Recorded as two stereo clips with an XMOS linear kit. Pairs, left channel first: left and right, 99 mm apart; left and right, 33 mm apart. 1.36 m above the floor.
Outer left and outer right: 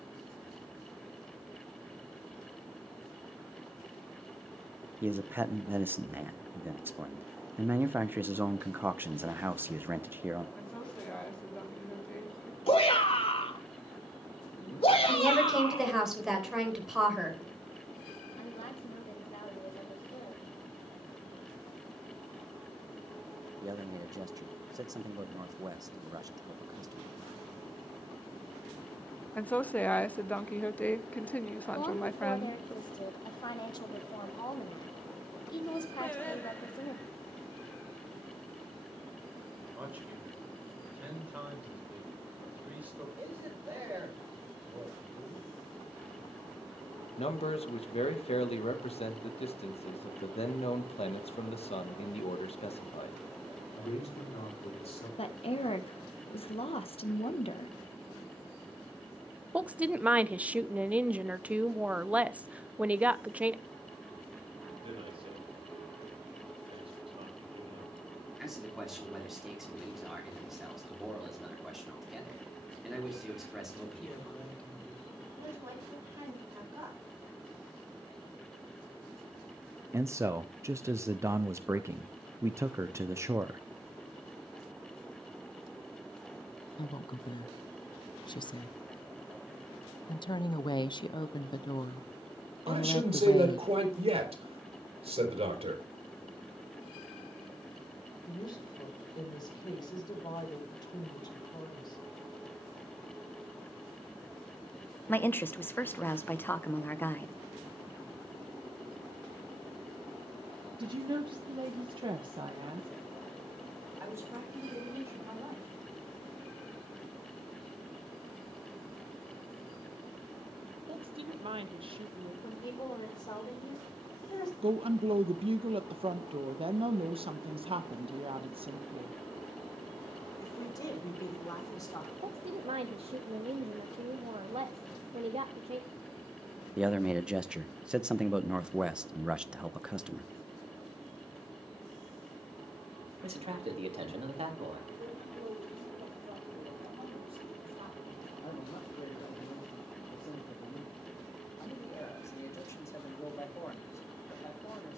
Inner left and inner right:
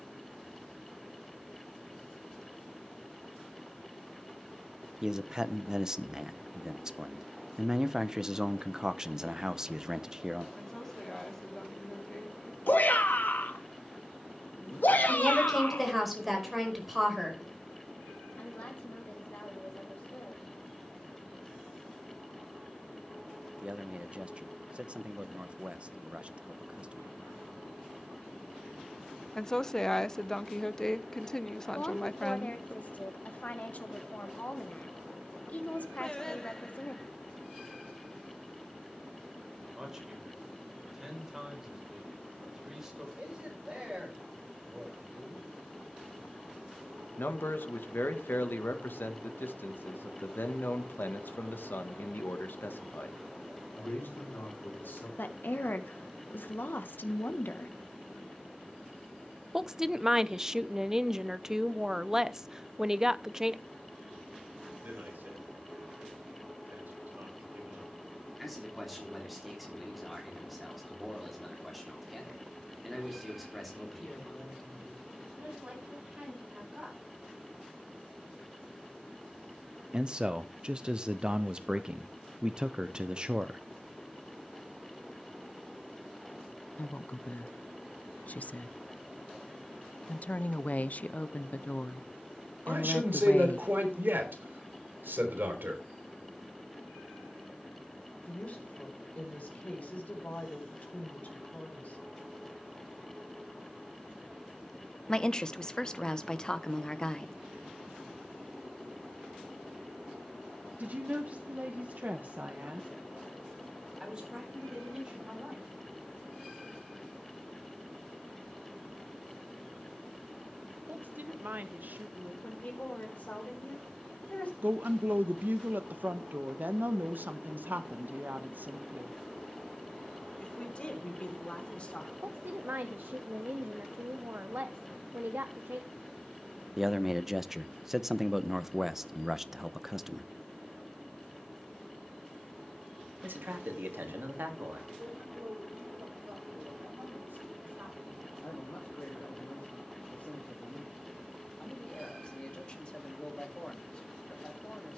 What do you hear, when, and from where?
5.0 s a man speaking: 20° right (ahead or behind), 0.8 m
10.6 s a woman speaking: 10° left (ahead or behind), 3.5 m
12.7 s a shout: 70° left (ahead or behind), 2.5 m
15.1 s a woman speaking: 5° right (ahead or behind), 5 m
18.4 s a woman speaking: 75° left (ahead or behind), 2.5 m
23.6 s a man speaking: 35° right (ahead or behind), 0.8 m
29.4 s a woman speaking: 15° left (ahead or behind), 0.5 m
31.7 s a woman speaking: 45° left (ahead or behind), 1.5 m
36.0 s singing: 20° left (ahead or behind), 1.6 m
39.7 s a man speaking: 15° right (ahead or behind), 4.5 m
43.2 s a man speaking: 25° right (ahead or behind), 9.5 m
47.2 s a man speaking: 85° left, 1.5 m
53.7 s a man speaking: 85° left, 4 m
55.2 s a woman speaking: 70° left (ahead or behind), 1.4 m
59.5 s a woman speaking: 15° right (ahead or behind), 0.6 m
64.8 s a man speaking: 65° right (ahead or behind), 5.5 m
68.4 s a man speaking: 5° right (ahead or behind), 3.5 m
74.0 s a man speaking: 10° left (ahead or behind), 3.5 m
75.3 s a woman speaking: 30° right (ahead or behind), 10 m
79.9 s a man speaking: 30° right (ahead or behind), 0.6 m
86.8 s a woman speaking: 50° left (ahead or behind), 0.6 m
92.7 s a man speaking: 75° right (ahead or behind), 4 m
98.2 s a woman speaking: 45° left (ahead or behind), 4.5 m
105.1 s a woman speaking: 20° left (ahead or behind), 1.1 m
110.8 s a woman speaking: 55° right (ahead or behind), 1.1 m
114.0 s a man speaking: 30° right (ahead or behind), 9.5 m
120.9 s a woman speaking: 65° right (ahead or behind), 1.1 m
122.4 s a woman speaking: 45° left (ahead or behind), 5 m
124.6 s a woman speaking: 65° right (ahead or behind), 0.9 m
130.4 s a woman speaking: 35° left (ahead or behind), 3.5 m
132.2 s a woman speaking: 75° right (ahead or behind), 0.8 m
136.8 s a man speaking: 10° right (ahead or behind), 0.6 m
143.2 s a man speaking: 85° right, 2.5 m
145.0 s a woman speaking: 65° right (ahead or behind), 8 m
148.4 s a man speaking: 50° left (ahead or behind), 2.5 m
151.6 s a man speaking: 30° left (ahead or behind), 2.5 m